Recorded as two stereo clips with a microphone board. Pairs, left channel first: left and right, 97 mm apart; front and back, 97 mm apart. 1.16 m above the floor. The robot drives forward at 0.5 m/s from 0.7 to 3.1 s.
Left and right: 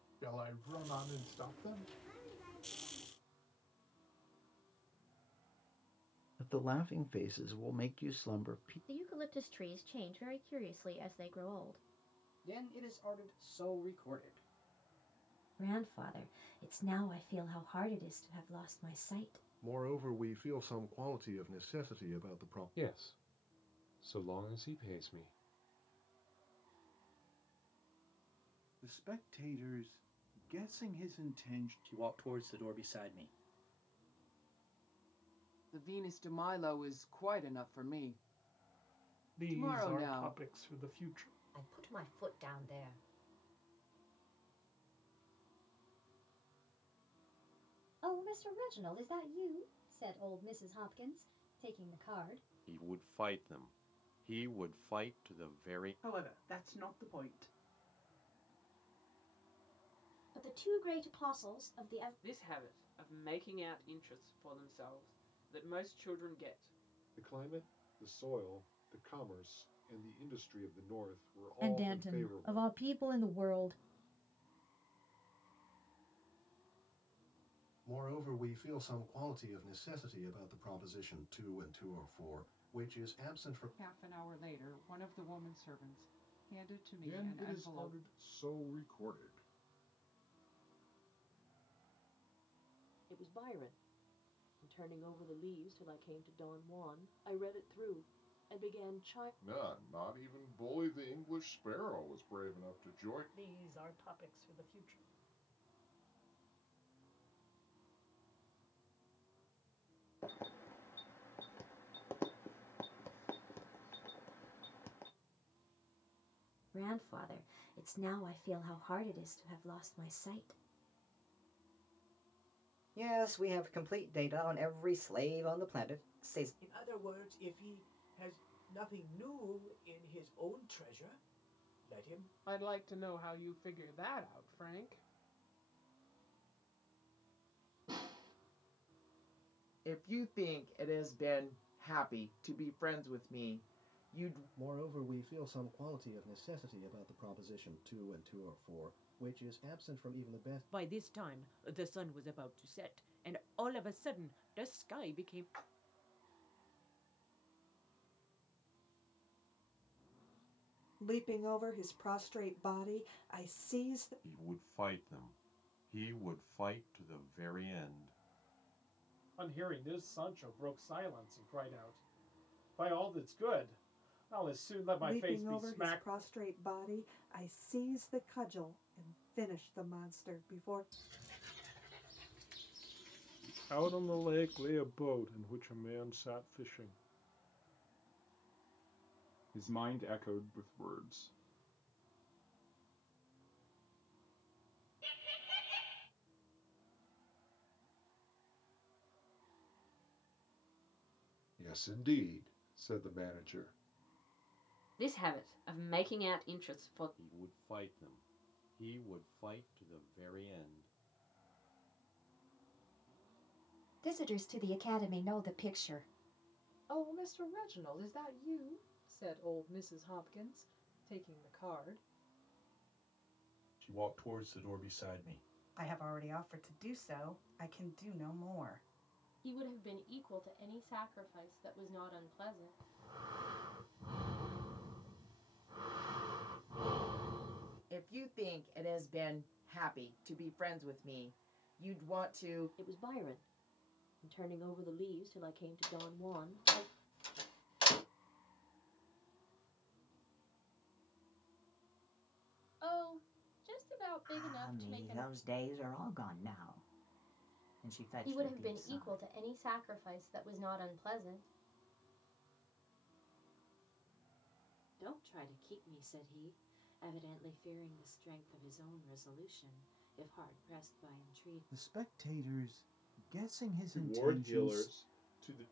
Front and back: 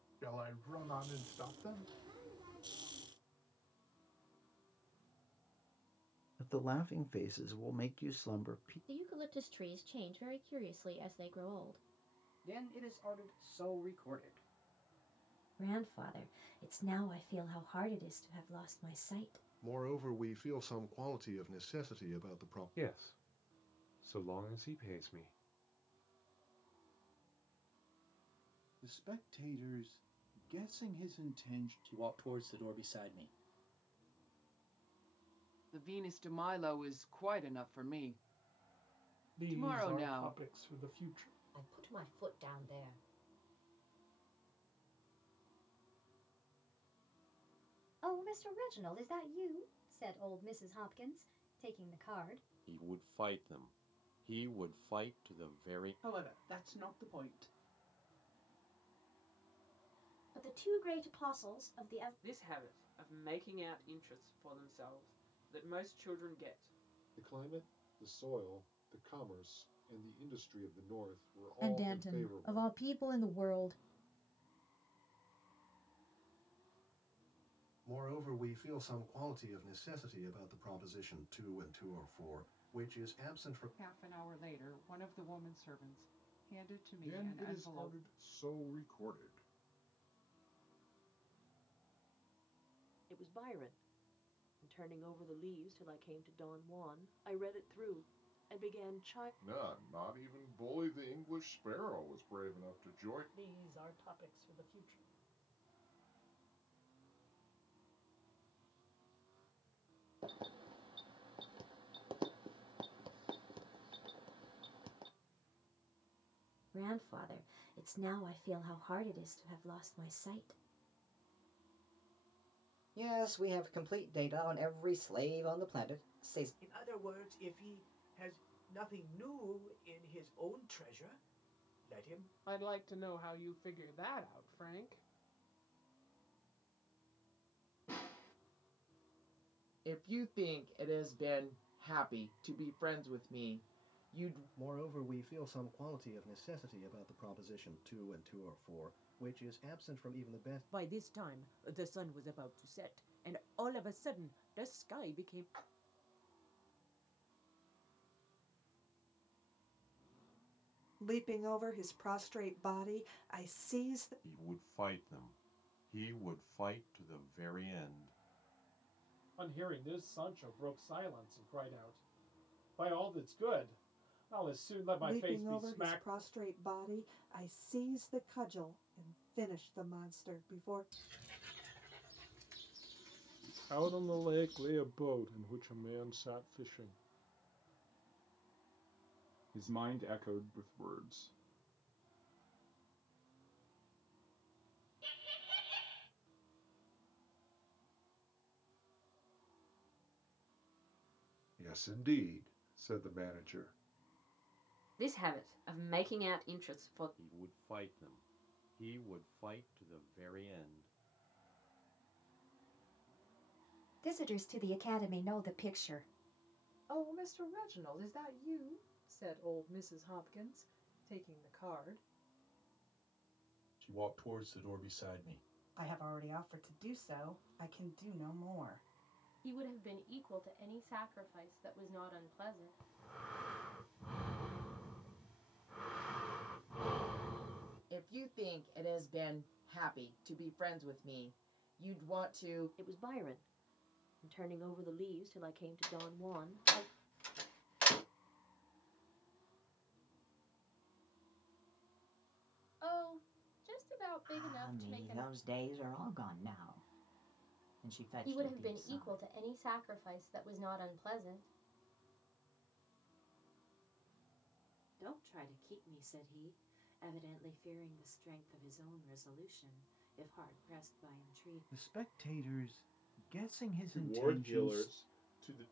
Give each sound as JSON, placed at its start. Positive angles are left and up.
{"t": 0.2, "sound": "a man speaking", "azimuth_deg": 60, "distance_m": 2.0}
{"t": 6.4, "sound": "a man speaking", "azimuth_deg": 35, "distance_m": 0.5}
{"t": 8.9, "sound": "a woman speaking", "azimuth_deg": 165, "distance_m": 0.7}
{"t": 12.4, "sound": "a man speaking", "azimuth_deg": 110, "distance_m": 1.0}
{"t": 15.6, "sound": "a woman speaking", "azimuth_deg": 55, "distance_m": 1.1}
{"t": 19.6, "sound": "a man speaking", "azimuth_deg": -80, "distance_m": 0.6}
{"t": 22.8, "sound": "a man speaking", "azimuth_deg": 65, "distance_m": 0.7}
{"t": 28.8, "sound": "a man speaking", "azimuth_deg": -155, "distance_m": 0.9}
{"t": 31.9, "sound": "a man speaking", "azimuth_deg": -160, "distance_m": 0.9}
{"t": 35.7, "sound": "a woman speaking", "azimuth_deg": 100, "distance_m": 0.6}
{"t": 39.4, "sound": "a woman speaking", "azimuth_deg": -170, "distance_m": 1.3}
{"t": 41.5, "sound": "a woman speaking", "azimuth_deg": 175, "distance_m": 2.0}
{"t": 48.0, "sound": "a woman speaking", "azimuth_deg": -90, "distance_m": 0.8}
{"t": 52.7, "sound": "a man speaking", "azimuth_deg": -165, "distance_m": 0.5}
{"t": 56.0, "sound": "a woman speaking", "azimuth_deg": 155, "distance_m": 1.8}
{"t": 60.4, "sound": "a woman speaking", "azimuth_deg": 60, "distance_m": 1.6}
{"t": 62.2, "sound": "a woman speaking", "azimuth_deg": 130, "distance_m": 1.4}
{"t": 67.2, "sound": "a man speaking", "azimuth_deg": 165, "distance_m": 1.5}
{"t": 71.6, "sound": "a woman speaking", "azimuth_deg": -35, "distance_m": 0.6}
{"t": 77.8, "sound": "a man speaking", "azimuth_deg": 120, "distance_m": 2.5}
{"t": 83.8, "sound": "a woman speaking", "azimuth_deg": 60, "distance_m": 1.3}
{"t": 87.0, "sound": "a man speaking", "azimuth_deg": 50, "distance_m": 1.2}
{"t": 93.1, "sound": "a woman speaking", "azimuth_deg": 85, "distance_m": 0.8}
{"t": 99.4, "sound": "a man speaking", "azimuth_deg": 130, "distance_m": 1.3}
{"t": 103.3, "sound": "a woman speaking", "azimuth_deg": 175, "distance_m": 1.9}
{"t": 110.2, "sound": "keys jangling", "azimuth_deg": 155, "distance_m": 0.5}
{"t": 116.7, "sound": "a woman speaking", "azimuth_deg": 140, "distance_m": 0.9}
{"t": 123.0, "sound": "a man speaking", "azimuth_deg": -155, "distance_m": 1.1}
{"t": 126.6, "sound": "a man speaking", "azimuth_deg": 80, "distance_m": 1.7}
{"t": 132.5, "sound": "a woman speaking", "azimuth_deg": 45, "distance_m": 0.7}
{"t": 137.9, "sound": "a snare drum", "azimuth_deg": -65, "distance_m": 0.8}
{"t": 139.8, "sound": "a woman speaking", "azimuth_deg": 145, "distance_m": 0.8}
{"t": 144.6, "sound": "a man speaking", "azimuth_deg": -90, "distance_m": 0.6}
{"t": 150.7, "sound": "a woman speaking", "azimuth_deg": -165, "distance_m": 0.6}
{"t": 155.5, "sound": "a splash", "azimuth_deg": -175, "distance_m": 1.0}
{"t": 161.0, "sound": "a woman speaking", "azimuth_deg": 90, "distance_m": 1.3}
{"t": 164.2, "sound": "a man speaking", "azimuth_deg": 40, "distance_m": 0.9}
{"t": 169.4, "sound": "a man speaking", "azimuth_deg": -160, "distance_m": 1.3}
{"t": 175.0, "sound": "a woman speaking", "azimuth_deg": 160, "distance_m": 1.5}
{"t": 180.9, "sound": "footsteps", "azimuth_deg": -100, "distance_m": 1.4}
{"t": 183.7, "sound": "a man speaking", "azimuth_deg": 150, "distance_m": 0.6}
{"t": 189.5, "sound": "a man speaking", "azimuth_deg": 145, "distance_m": 0.6}
{"t": 195.0, "sound": "laughter", "azimuth_deg": 150, "distance_m": 2.0}
{"t": 201.6, "sound": "a man speaking", "azimuth_deg": 115, "distance_m": 1.1}
{"t": 205.0, "sound": "a woman speaking", "azimuth_deg": 130, "distance_m": 1.1}
{"t": 207.2, "sound": "a man speaking", "azimuth_deg": 105, "distance_m": 0.6}
{"t": 214.0, "sound": "a woman speaking", "azimuth_deg": 55, "distance_m": 1.0}
{"t": 216.9, "sound": "a woman speaking", "azimuth_deg": 125, "distance_m": 1.4}
{"t": 223.8, "sound": "a man speaking", "azimuth_deg": 155, "distance_m": 1.9}
{"t": 225.8, "sound": "a woman speaking", "azimuth_deg": 180, "distance_m": 2.0}
{"t": 229.4, "sound": "a woman speaking", "azimuth_deg": 110, "distance_m": 1.8}
{"t": 232.8, "sound": "breathing", "azimuth_deg": -100, "distance_m": 1.3}
{"t": 237.9, "sound": "a woman speaking", "azimuth_deg": -150, "distance_m": 1.4}
{"t": 242.8, "sound": "a woman speaking", "azimuth_deg": 100, "distance_m": 0.7}
{"t": 245.8, "sound": "a door slam", "azimuth_deg": 75, "distance_m": 1.3}
{"t": 252.8, "sound": "a woman speaking", "azimuth_deg": 55, "distance_m": 1.0}
{"t": 254.2, "sound": "a man speaking", "azimuth_deg": 145, "distance_m": 1.2}
{"t": 258.2, "sound": "a woman speaking", "azimuth_deg": -145, "distance_m": 1.2}
{"t": 265.0, "sound": "a woman speaking", "azimuth_deg": 120, "distance_m": 2.0}
{"t": 271.7, "sound": "a man speaking", "azimuth_deg": -70, "distance_m": 0.7}
{"t": 273.9, "sound": "a man speaking", "azimuth_deg": 55, "distance_m": 1.7}